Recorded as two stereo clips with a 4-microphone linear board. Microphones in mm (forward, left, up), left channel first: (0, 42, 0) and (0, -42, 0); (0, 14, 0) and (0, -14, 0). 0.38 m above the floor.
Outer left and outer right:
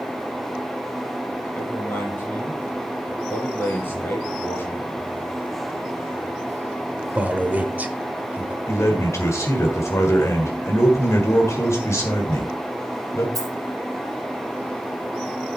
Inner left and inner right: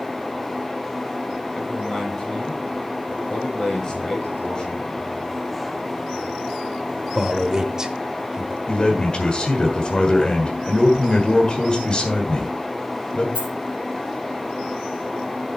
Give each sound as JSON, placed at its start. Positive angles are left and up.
{"t": 1.6, "sound": "a man speaking", "side_deg": 25, "distance_m": 5.0}
{"t": 7.2, "sound": "a man speaking", "side_deg": -20, "distance_m": 1.0}
{"t": 8.7, "sound": "a man speaking", "side_deg": 35, "distance_m": 1.6}
{"t": 13.3, "sound": "a dropped coin", "side_deg": -40, "distance_m": 5.0}